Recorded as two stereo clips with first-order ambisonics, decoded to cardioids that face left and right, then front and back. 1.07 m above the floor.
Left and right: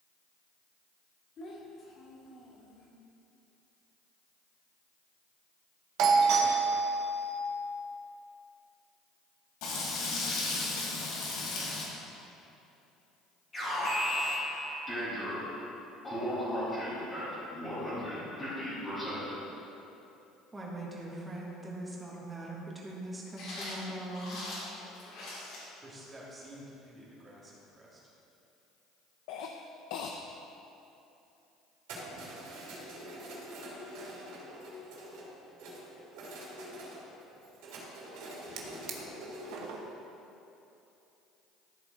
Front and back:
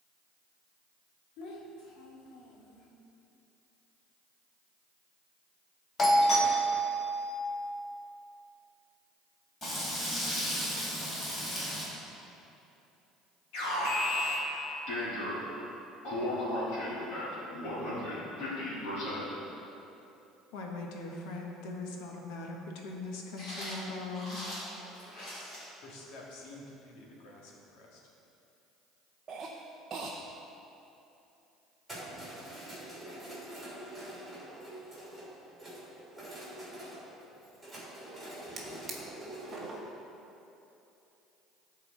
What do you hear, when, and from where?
1.4 s a child speaking: 30° left, 1.8 m
6.0 s a doorbell: 65° right, 1.1 m
9.6 s frying: 70° left, 2.5 m
13.5 s an alarm: 15° left, 2.5 m
20.5 s a woman speaking: 15° right, 1.3 m
23.4 s chewing: 55° left, 3 m
25.8 s a man speaking: 20° right, 1.8 m
29.3 s a cough: 115° left, 0.6 m
31.9 s keys jangling: 90° right, 3 m
38.6 s a drawer: 110° right, 1.0 m